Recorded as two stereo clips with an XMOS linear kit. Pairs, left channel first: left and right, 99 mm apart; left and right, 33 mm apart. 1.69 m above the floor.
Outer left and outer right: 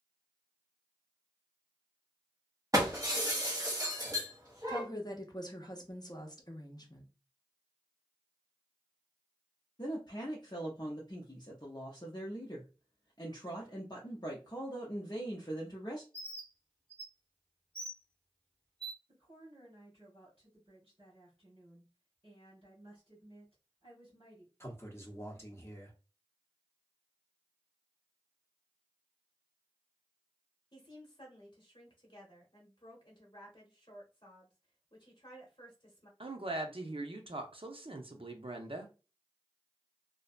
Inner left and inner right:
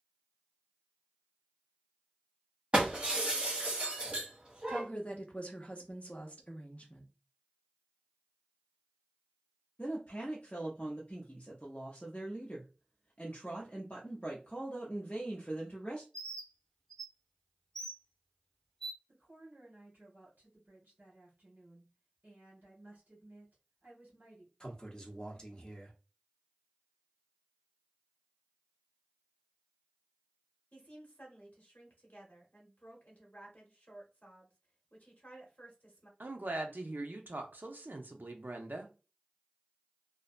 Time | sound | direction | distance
2.7 | breaking glass | 35° right (ahead or behind) | 1.1 m
4.7 | a woman speaking | 40° left (ahead or behind) | 0.6 m
9.8 | a woman speaking | 45° left (ahead or behind) | 0.6 m
16.1 | a bird | 15° left (ahead or behind) | 0.8 m
19.1 | a woman speaking | 70° right (ahead or behind) | 1.6 m
24.6 | a man speaking | 25° left (ahead or behind) | 0.8 m
30.7 | a woman speaking | 50° left (ahead or behind) | 1.0 m
36.2 | a woman speaking | 65° right (ahead or behind) | 0.6 m